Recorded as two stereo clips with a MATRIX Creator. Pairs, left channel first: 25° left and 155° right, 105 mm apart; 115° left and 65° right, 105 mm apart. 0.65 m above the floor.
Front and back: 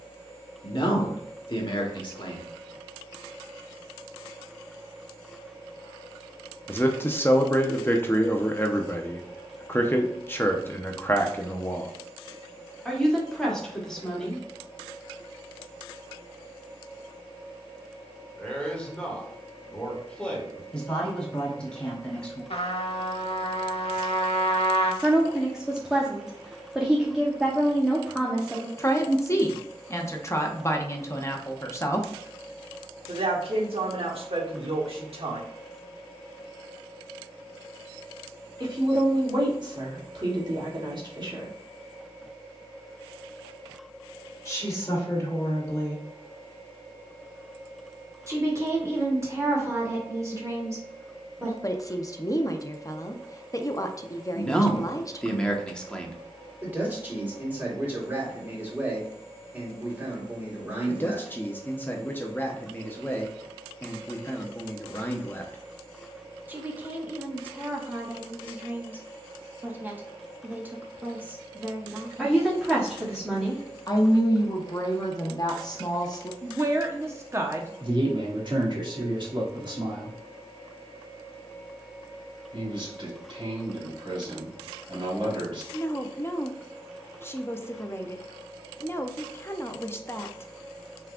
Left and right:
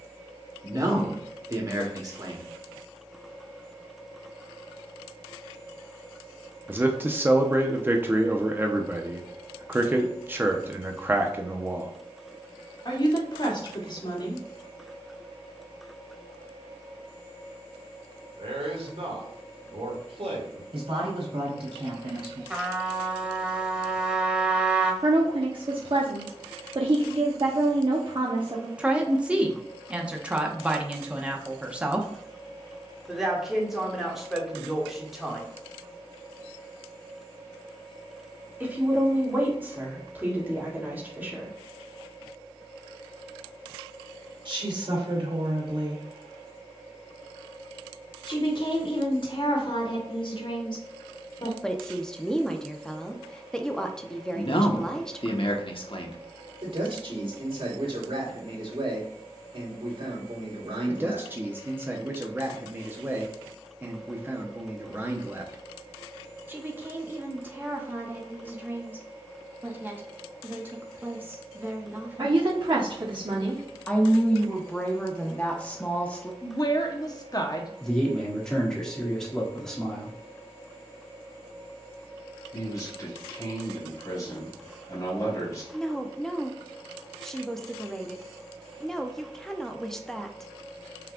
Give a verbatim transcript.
"No," the American exclaimed. As if to celebrate the victory over everybody, a cricket chirped in a crack in the wall. "Are you then pressed for this money?" "There is not, nor plague." His body was brought into camp the next week. Colonel Quinnox was pleasant, but he could give Beverly no promise of... "Try it and see," answered Trot, biting into an apple herself. "Without kids, I'm an outspoken Yorkshire type." "If you would only wait, sir," pleaded the agonized Fisher. "She suffered horribly. She became even terrified at these dreams. But, but it seems to me, my dear fellow, that you ought to be very no, much obliged." The American exclaimed. "The Dutch cheese inside which a rat had made his way, and we found only the rind The Dutch left. cheese inside which a rat had made his way, and we found only the rind left. She became even terrified in these dreams, but yet they took place very naturally." "Are you then pressed for this money?" "I knew you were braver than that small slip." "Where in the sky?" The ape-man returned her serious look with a smile. "He was detained in prison, and the letters..." "No, no," she vociferated. "No, you cannot wish that."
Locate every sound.
0.6 s a man speaking: 15° right, 1.5 m
6.7 s a man speaking: 20° right, 0.6 m
12.8 s a woman speaking: 105° left, 1.6 m
18.4 s a man speaking: 55° right, 1.9 m
20.7 s a man speaking: 55° right, 2.5 m
22.5 s a trumpet: 10° left, 0.8 m
25.0 s a woman speaking: 75° right, 0.8 m
28.8 s a woman speaking: straight ahead, 0.8 m
33.1 s a man speaking: 155° right, 1.5 m
38.6 s a woman speaking: 135° right, 1.7 m
44.5 s a woman speaking: 35° right, 2.5 m
48.3 s a woman speaking: 145° left, 2 m
51.6 s a woman speaking: 35° left, 0.5 m
54.4 s a man speaking: 105° left, 0.9 m
56.6 s a man speaking: 85° right, 2.5 m
60.9 s a man speaking: 25° right, 0.6 m
66.5 s a woman speaking: 110° right, 0.9 m
72.2 s a woman speaking: 65° right, 1.4 m
73.9 s a woman speaking: 45° left, 0.8 m
76.4 s a woman speaking: 150° left, 0.7 m
77.8 s a man speaking: 165° right, 1.6 m
82.5 s a man speaking: 165° left, 2.5 m
85.7 s a woman speaking: 35° left, 0.5 m